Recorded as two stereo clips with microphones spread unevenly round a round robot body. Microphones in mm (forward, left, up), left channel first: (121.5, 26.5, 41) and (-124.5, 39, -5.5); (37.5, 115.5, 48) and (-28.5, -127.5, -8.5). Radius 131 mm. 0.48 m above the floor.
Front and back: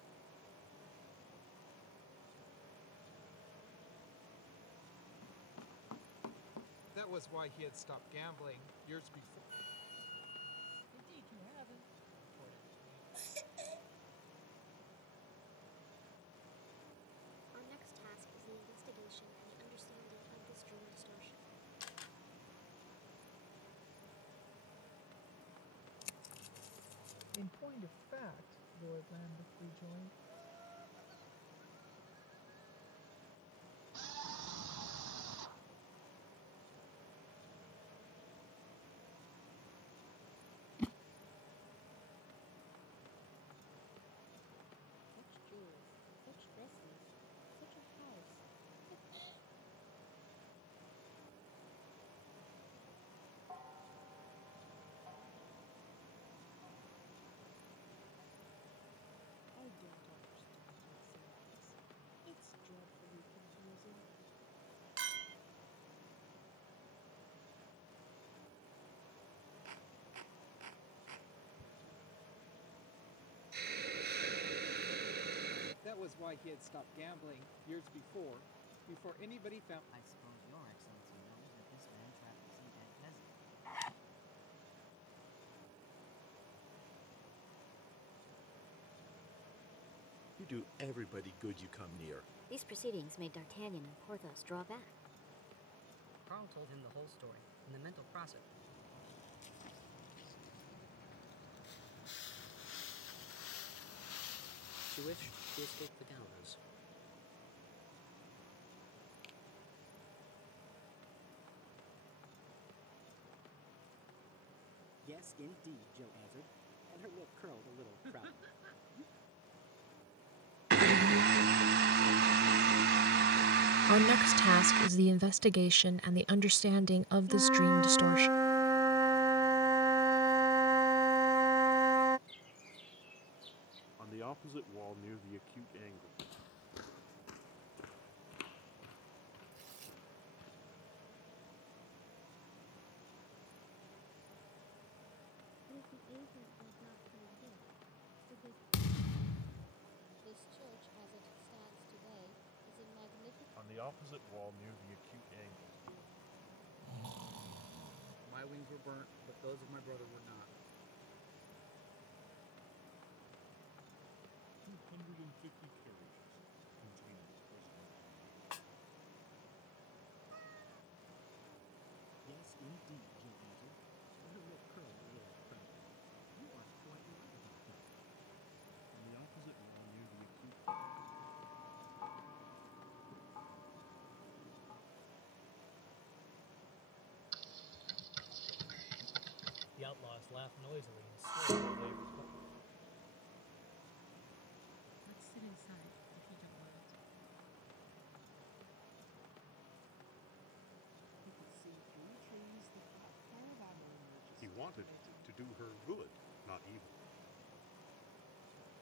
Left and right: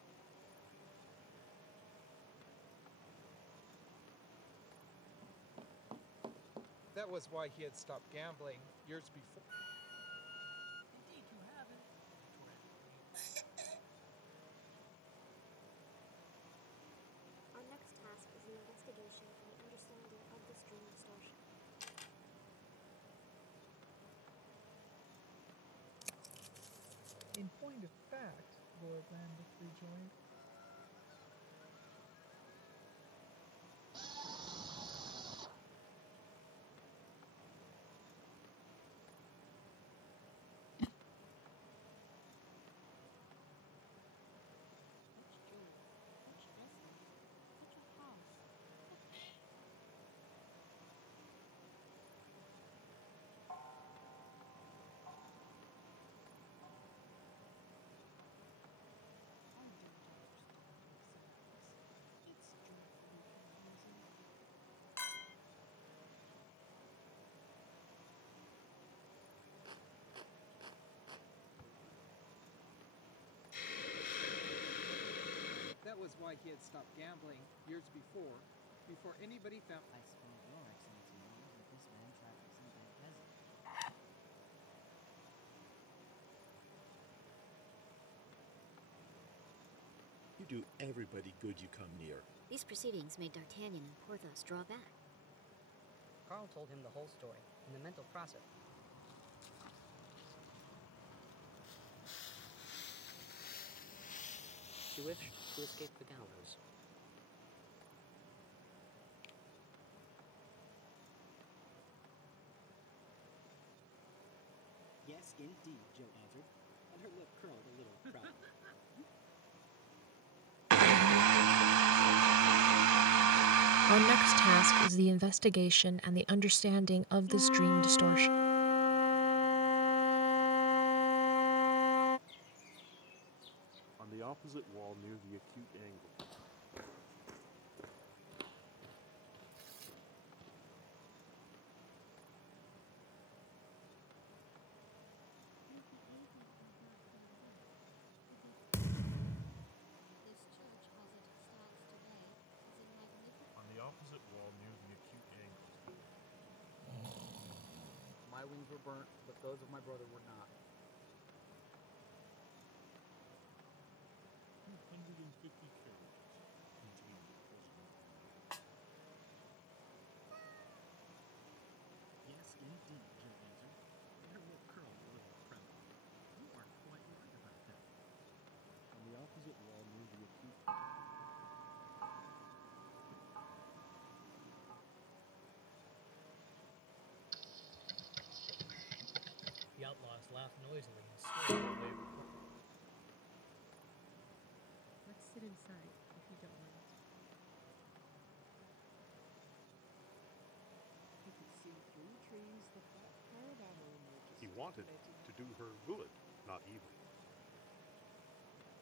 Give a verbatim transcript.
That was why he had stopped gambling years before. Indeed, you haven't. Our next task is the investigation and the understanding of this dream distortion. In point of fact, Lord Lambeth rejoined, that was why he had stopped gambling years before, before anybody found... I suppose your Excellency knows that this man's having some dead peasant. You do everybody good you come near. These proceedings made D'Artagnan and Porthos draw back. Carl told him the whole story, in the mental process. To which he escaped the gallows. Yes, indeed, Joe answered, and her lip curled a little proudly. Our next task is the investigation and the understanding of this dream distortion. On the opposite wall near the acute angle. This church, as it stands today, is a magnificent... On the opposite wall near the acute angle. My wings were burnt, but those of my brother were not. two hundred fifty carriages contain this prisoner. Yes, indeed, Joe answered, and her lip curled a little proudly. You are quite right about that. On the opposite wall near the acute... The outlaws laughed noisily and stared away from her. Let's sit inside, if you don't mind. You could see through the trees the hot caravan emerges. He wanted to do her good, not evil.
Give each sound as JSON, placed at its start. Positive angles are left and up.
{"t": 5.2, "sound": "running footsteps", "azimuth_deg": -40}
{"t": 7.0, "sound": "a woman speaking", "azimuth_deg": -25}
{"t": 9.5, "sound": "a flute", "azimuth_deg": 60}
{"t": 10.9, "sound": "a man speaking", "azimuth_deg": -120}
{"t": 13.1, "sound": "a baby crying", "azimuth_deg": -120}
{"t": 17.5, "sound": "a woman speaking", "azimuth_deg": 160}
{"t": 21.8, "sound": "a camera shutter", "azimuth_deg": 10}
{"t": 26.0, "sound": "a bird", "azimuth_deg": -20}
{"t": 27.3, "sound": "a woman speaking", "azimuth_deg": -60}
{"t": 30.2, "sound": "laughter", "azimuth_deg": 100}
{"t": 33.9, "sound": "a scream", "azimuth_deg": 180}
{"t": 40.8, "sound": "a whoosh", "azimuth_deg": 80}
{"t": 45.2, "sound": "a woman speaking", "azimuth_deg": 50}
{"t": 49.1, "sound": "a cat meowing", "azimuth_deg": 100}
{"t": 53.5, "sound": "a bell", "azimuth_deg": -105}
{"t": 59.6, "sound": "a woman speaking", "azimuth_deg": 65}
{"t": 65.0, "sound": "a clink", "azimuth_deg": 160}
{"t": 69.7, "sound": "a clap", "azimuth_deg": 180}
{"t": 71.6, "sound": "tearing paper", "azimuth_deg": 170}
{"t": 73.5, "sound": "a hiss", "azimuth_deg": 130}
{"t": 75.8, "sound": "a woman speaking", "azimuth_deg": 50}
{"t": 79.9, "sound": "a man speaking", "azimuth_deg": 10}
{"t": 83.7, "sound": "a zipper", "azimuth_deg": 80}
{"t": 90.4, "sound": "a man speaking", "azimuth_deg": -105}
{"t": 92.5, "sound": "a woman speaking", "azimuth_deg": -95}
{"t": 96.3, "sound": "a man speaking", "azimuth_deg": 175}
{"t": 98.5, "sound": "footsteps", "azimuth_deg": 60}
{"t": 104.9, "sound": "a man speaking", "azimuth_deg": -35}
{"t": 109.2, "sound": "a finger snap", "azimuth_deg": 90}
{"t": 115.0, "sound": "a man speaking", "azimuth_deg": 130}
{"t": 118.0, "sound": "laughter", "azimuth_deg": -140}
{"t": 120.7, "sound": "a blender", "azimuth_deg": -130}
{"t": 123.9, "sound": "a woman speaking", "azimuth_deg": -145}
{"t": 127.3, "sound": "a flute", "azimuth_deg": 140}
{"t": 132.3, "sound": "a bird", "azimuth_deg": 85}
{"t": 134.0, "sound": "a man speaking", "azimuth_deg": -100}
{"t": 136.2, "sound": "footsteps", "azimuth_deg": 0}
{"t": 139.5, "sound": "tearing paper", "azimuth_deg": -135}
{"t": 145.7, "sound": "a woman speaking", "azimuth_deg": 80}
{"t": 148.7, "sound": "a thud", "azimuth_deg": -10}
{"t": 150.2, "sound": "a woman speaking", "azimuth_deg": 110}
{"t": 153.6, "sound": "a man speaking", "azimuth_deg": 100}
{"t": 155.9, "sound": "snoring", "azimuth_deg": -160}
{"t": 158.2, "sound": "a man speaking", "azimuth_deg": 155}
{"t": 164.6, "sound": "a man speaking", "azimuth_deg": -140}
{"t": 168.5, "sound": "a snare drum", "azimuth_deg": -5}
{"t": 170.3, "sound": "a cat meowing", "azimuth_deg": -140}
{"t": 172.2, "sound": "a man speaking", "azimuth_deg": -75}
{"t": 178.9, "sound": "a man speaking", "azimuth_deg": 5}
{"t": 180.7, "sound": "a bell", "azimuth_deg": -75}
{"t": 187.3, "sound": "typing on a keyboard", "azimuth_deg": -160}
{"t": 189.8, "sound": "a man speaking", "azimuth_deg": -70}
{"t": 191.2, "sound": "dishes clattering", "azimuth_deg": 180}
{"t": 195.1, "sound": "a woman speaking", "azimuth_deg": -5}
{"t": 201.2, "sound": "a woman speaking", "azimuth_deg": -160}
{"t": 204.4, "sound": "a man speaking", "azimuth_deg": -25}